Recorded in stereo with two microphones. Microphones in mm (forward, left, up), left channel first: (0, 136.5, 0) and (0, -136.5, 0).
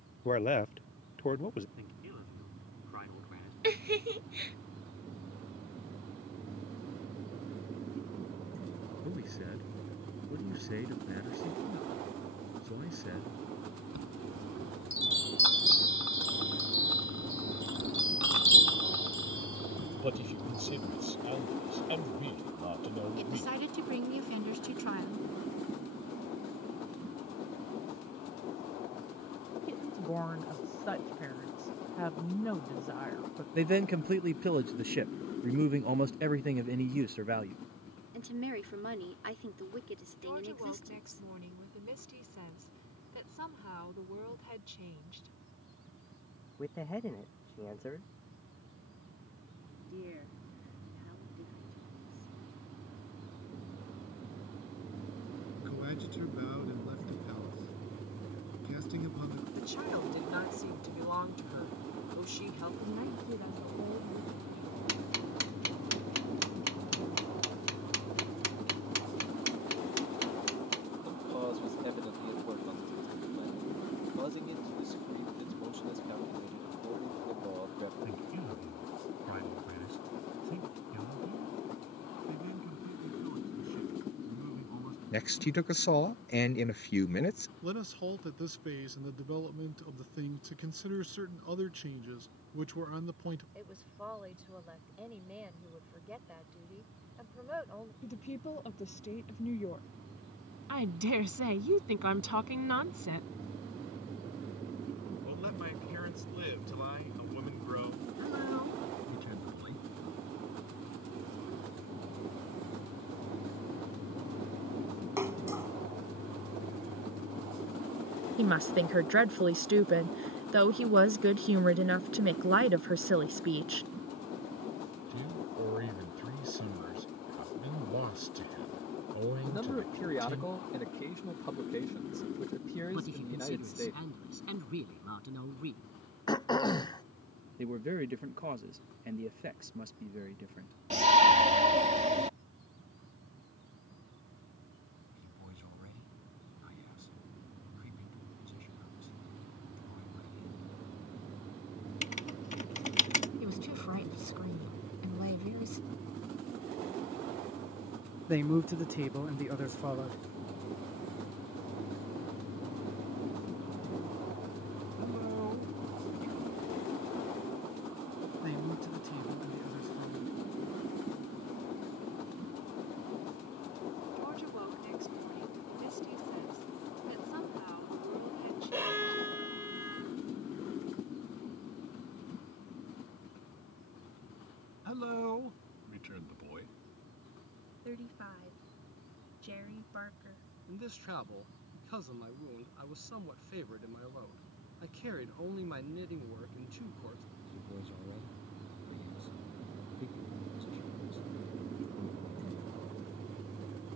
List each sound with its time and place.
0.2 s a man speaking: 30° left (ahead or behind)
1.8 s a man speaking: 75° right (ahead or behind)
3.6 s a giggle: 35° right (ahead or behind)
9.0 s a man speaking: 35° right (ahead or behind)
13.9 s a chime: 85° right
20.0 s a man speaking: 20° right (ahead or behind)
23.2 s a woman speaking: 55° right (ahead or behind)
29.6 s a woman speaking: 10° left (ahead or behind)
33.5 s a man speaking: 30° right (ahead or behind)
38.1 s a woman speaking: 45° right (ahead or behind)
40.2 s a woman speaking: 85° right
46.6 s a man speaking: 10° left (ahead or behind)
49.9 s a woman speaking: 45° right (ahead or behind)
55.6 s a man speaking: 75° right (ahead or behind)
59.5 s a woman speaking: 80° right
62.8 s a woman speaking: 70° right (ahead or behind)
64.9 s ticking: 60° right (ahead or behind)
71.0 s a man speaking: 20° right (ahead or behind)
78.0 s a man speaking: 65° right (ahead or behind)
82.3 s a man speaking: 70° right (ahead or behind)
85.1 s a man speaking: 35° left (ahead or behind)
87.6 s a man speaking: 50° right (ahead or behind)
93.5 s a woman speaking: 5° right (ahead or behind)
98.0 s a woman speaking: 25° left (ahead or behind)
100.7 s a woman speaking: 85° right
105.2 s a man speaking: 75° right (ahead or behind)
108.2 s a man speaking: 75° right (ahead or behind)
115.2 s a splash: 10° right (ahead or behind)
118.4 s a woman speaking: 45° right (ahead or behind)
125.1 s a man speaking: 50° right (ahead or behind)
129.4 s a man speaking: 10° left (ahead or behind)
132.9 s a man speaking: 60° right (ahead or behind)
136.3 s throat clearing: 15° left (ahead or behind)
137.6 s a man speaking: 30° right (ahead or behind)
140.9 s a shout: 25° right (ahead or behind)
145.2 s a man speaking: 85° right
152.0 s writing: 25° left (ahead or behind)
153.4 s a woman speaking: 85° right
158.3 s a man speaking: 10° right (ahead or behind)
165.0 s a man speaking: 85° right
168.4 s a man speaking: 50° right (ahead or behind)
174.2 s a woman speaking: 80° right
178.7 s a violin: 10° right (ahead or behind)
184.8 s a man speaking: 70° right (ahead or behind)
187.8 s a woman speaking: 55° right (ahead or behind)
190.7 s a man speaking: 60° right (ahead or behind)
197.5 s a man speaking: 20° right (ahead or behind)